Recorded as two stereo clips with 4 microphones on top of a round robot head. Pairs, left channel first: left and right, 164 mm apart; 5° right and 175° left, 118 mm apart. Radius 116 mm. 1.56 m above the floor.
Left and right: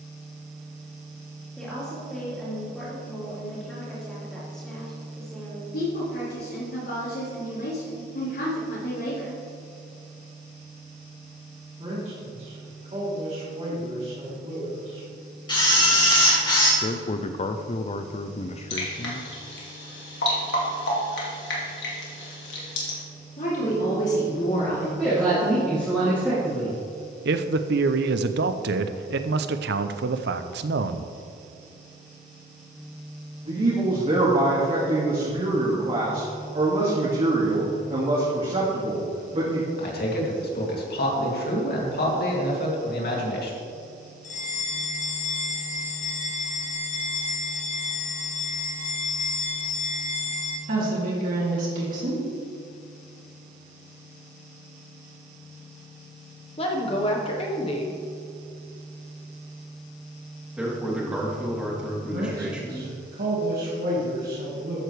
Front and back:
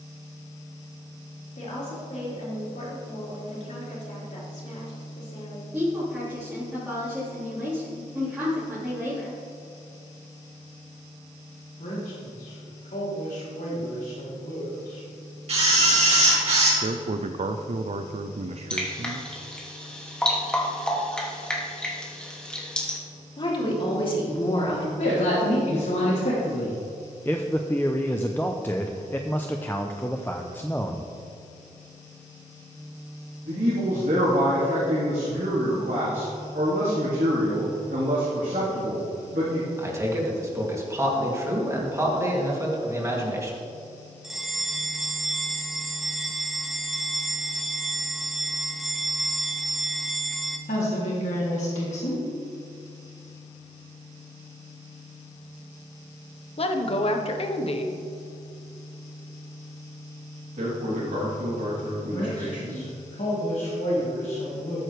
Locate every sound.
1.6 s a woman speaking: 5° left, 4 m
5.7 s a woman speaking: 95° left, 4 m
11.8 s a man speaking: 30° right, 3.5 m
15.5 s a camera shutter: 150° left, 3 m
16.8 s a man speaking: 140° left, 0.6 m
18.7 s dripping: 75° left, 2.5 m
23.4 s a woman speaking: 40° left, 3 m
25.0 s a man speaking: 10° right, 3 m
27.2 s a man speaking: 85° right, 0.5 m
33.5 s a man speaking: 145° right, 2 m
39.8 s a man speaking: 110° left, 2.5 m
44.2 s a bell: 90° left, 0.7 m
50.7 s a woman speaking: 45° right, 2.5 m
56.6 s a woman speaking: 30° left, 1.3 m
60.6 s a man speaking: 175° right, 3.5 m
62.1 s a man speaking: 50° right, 2 m